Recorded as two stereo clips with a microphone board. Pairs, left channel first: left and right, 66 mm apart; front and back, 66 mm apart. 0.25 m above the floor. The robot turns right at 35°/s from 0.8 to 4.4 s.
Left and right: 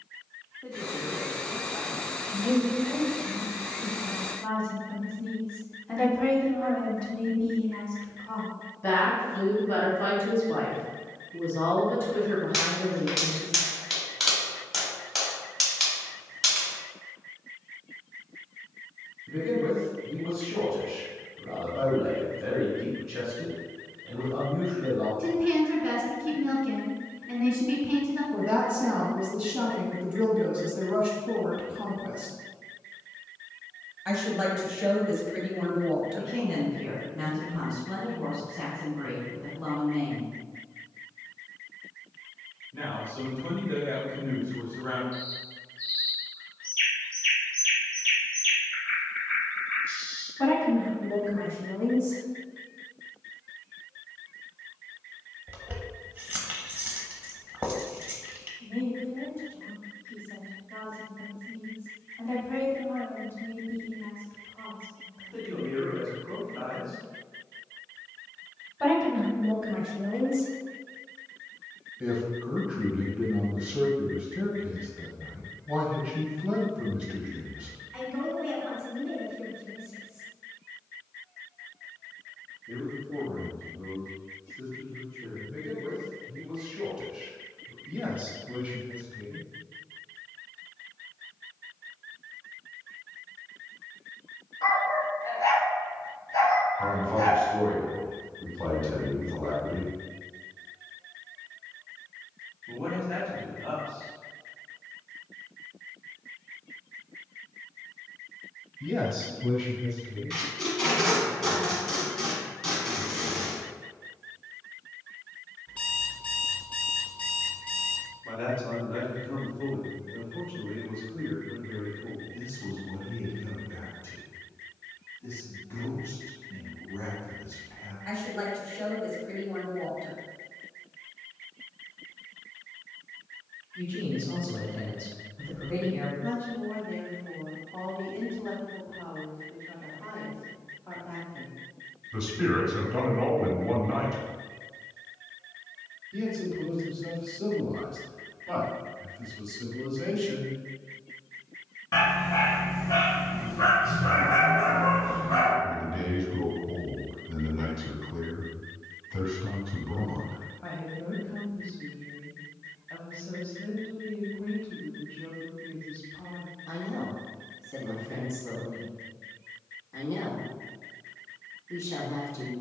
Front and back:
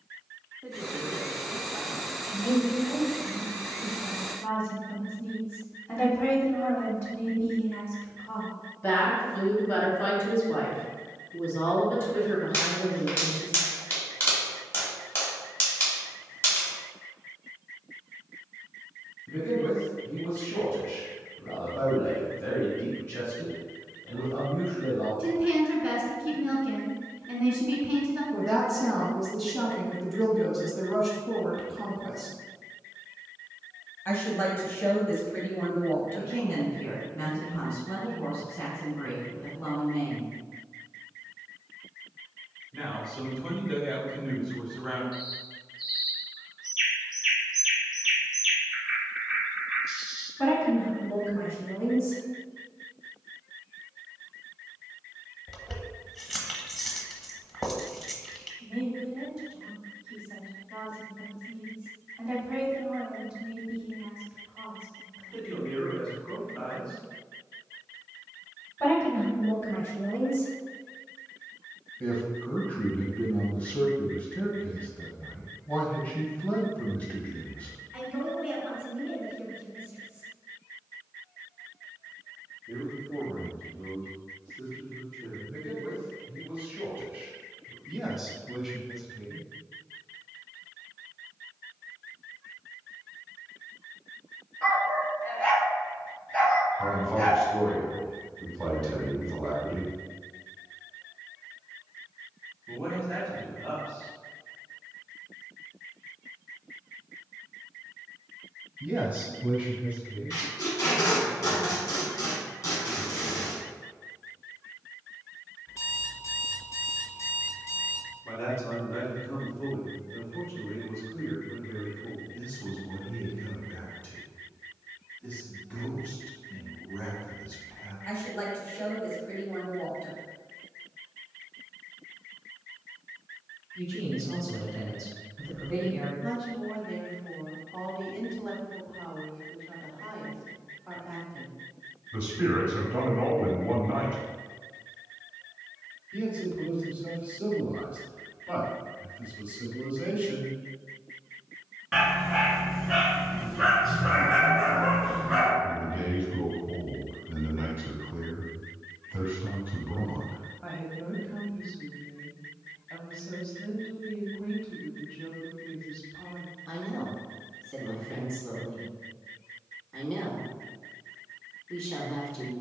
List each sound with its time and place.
0.6 s a man speaking: 135° left, 0.9 m; by 2.1 s straight behind, 0.9 m
2.3 s a woman speaking: 50° right, 1.1 m; by 8.5 s 25° left, 1.1 m
8.8 s a woman speaking: 45° left, 1.6 m
12.5 s a pop: straight ahead, 1.4 m
19.3 s a man speaking: 10° right, 1.8 m
25.2 s a woman speaking: 130° right, 1.1 m
28.3 s a woman speaking: 90° right, 1.2 m
34.0 s a woman speaking: 20° right, 1.2 m
36.2 s a woman speaking: 10° right, 1.8 m
42.7 s a man speaking: 75° left, 1.9 m
45.1 s a bird: 110° left, 1.1 m
50.4 s a woman speaking: 45° left, 1.9 m
55.5 s keys jangling: 75° right, 0.8 m
58.6 s a woman speaking: 110° left, 1.5 m
65.3 s a man speaking: 15° left, 1.0 m
68.8 s a woman speaking: 20° right, 1.3 m
72.0 s a man speaking: 35° right, 1.1 m
77.9 s a woman speaking: 150° right, 1.5 m
82.7 s a man speaking: 50° left, 1.6 m
85.5 s a man speaking: 150° right, 1.6 m
87.9 s a man speaking: 95° right, 0.9 m
94.6 s a dog barking: 70° left, 1.6 m
96.8 s a man speaking: 50° left, 1.6 m
102.7 s a man speaking: 40° left, 1.9 m
108.8 s a man speaking: 175° left, 1.6 m
110.3 s tape being pulled: 10° left, 1.5 m
115.7 s an alarm clock: 20° left, 1.0 m
118.2 s a man speaking: 25° left, 1.5 m
122.3 s a man speaking: 55° left, 1.8 m
128.1 s a woman speaking: 25° left, 1.4 m
133.8 s a man speaking: 80° left, 1.6 m
136.2 s a woman speaking: 80° left, 1.6 m
142.1 s a man speaking: 145° right, 1.0 m
146.1 s a man speaking: 160° left, 0.9 m
151.9 s a dog barking: 90° left, 1.0 m
155.6 s a man speaking: 175° right, 1.6 m
160.6 s a woman speaking: 60° left, 1.0 m
166.7 s a woman speaking: 75° left, 1.5 m